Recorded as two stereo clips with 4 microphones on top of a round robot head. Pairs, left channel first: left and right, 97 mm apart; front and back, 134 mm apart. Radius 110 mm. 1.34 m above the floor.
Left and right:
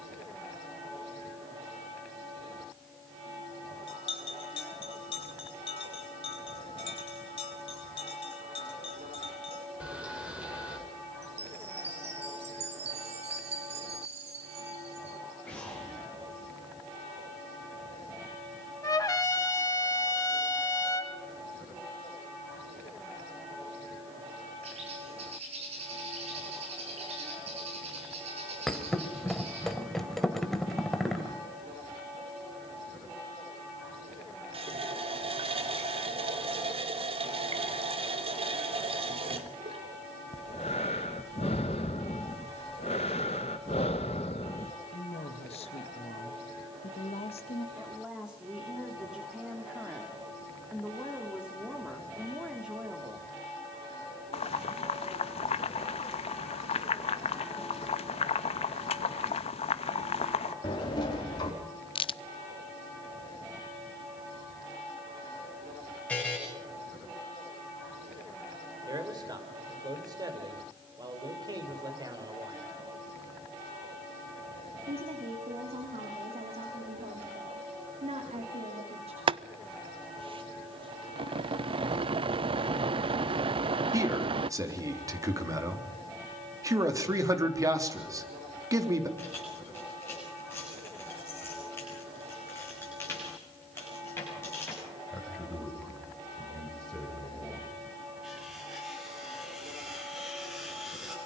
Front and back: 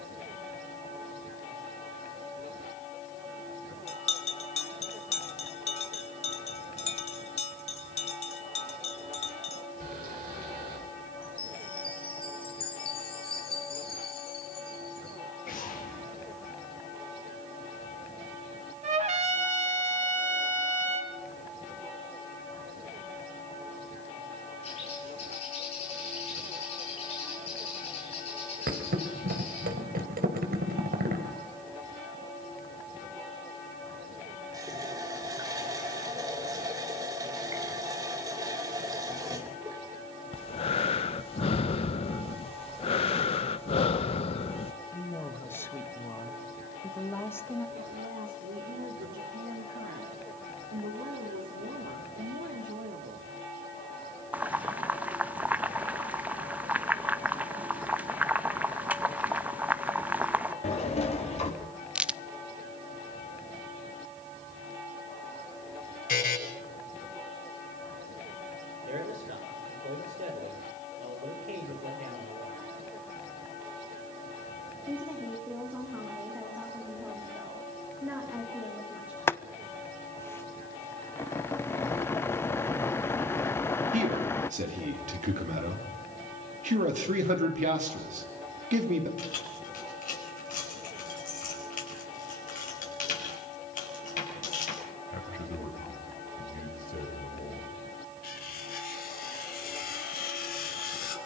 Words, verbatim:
There in the sky, it floated steadily, while a little cage was let down on a wire. Into the hayfields on high that Southern Hills fell, not as the other much. Here, said he to Cucumetto, here are three hundred piastres. Give me back.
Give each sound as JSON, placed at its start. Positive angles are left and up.
{"t": 3.9, "sound": "a bell", "azimuth_deg": 35, "distance_m": 1.6}
{"t": 9.8, "sound": "a camera shutter", "azimuth_deg": -165, "distance_m": 6.5}
{"t": 11.2, "sound": "a chime", "azimuth_deg": -60, "distance_m": 1.5}
{"t": 15.4, "sound": "an explosion", "azimuth_deg": 10, "distance_m": 3.5}
{"t": 18.8, "sound": "a trumpet", "azimuth_deg": 145, "distance_m": 4.0}
{"t": 24.6, "sound": "a bird", "azimuth_deg": -55, "distance_m": 5.5}
{"t": 28.7, "sound": "a thud", "azimuth_deg": 180, "distance_m": 2.5}
{"t": 34.5, "sound": "a running tap", "azimuth_deg": -110, "distance_m": 3.0}
{"t": 40.3, "sound": "breathing", "azimuth_deg": 35, "distance_m": 0.6}
{"t": 44.9, "sound": "a woman speaking", "azimuth_deg": 75, "distance_m": 2.0}
{"t": 47.8, "sound": "a woman speaking", "azimuth_deg": -170, "distance_m": 3.0}
{"t": 54.3, "sound": "boiling", "azimuth_deg": 100, "distance_m": 1.1}
{"t": 60.6, "sound": "a sliding door", "azimuth_deg": 40, "distance_m": 3.5}
{"t": 62.0, "sound": "a crack", "azimuth_deg": 100, "distance_m": 0.7}
{"t": 66.1, "sound": "a buzzer", "azimuth_deg": 10, "distance_m": 7.5}
{"t": 68.9, "sound": "a man speaking", "azimuth_deg": -140, "distance_m": 4.5}
{"t": 74.9, "sound": "a woman speaking", "azimuth_deg": -100, "distance_m": 3.0}
{"t": 79.3, "sound": "boiling", "azimuth_deg": -70, "distance_m": 0.6}
{"t": 83.9, "sound": "a man speaking", "azimuth_deg": -145, "distance_m": 3.5}
{"t": 89.2, "sound": "keys jangling", "azimuth_deg": 15, "distance_m": 7.0}
{"t": 95.1, "sound": "a man speaking", "azimuth_deg": 5, "distance_m": 7.0}
{"t": 98.2, "sound": "cutlery clinking", "azimuth_deg": -5, "distance_m": 3.5}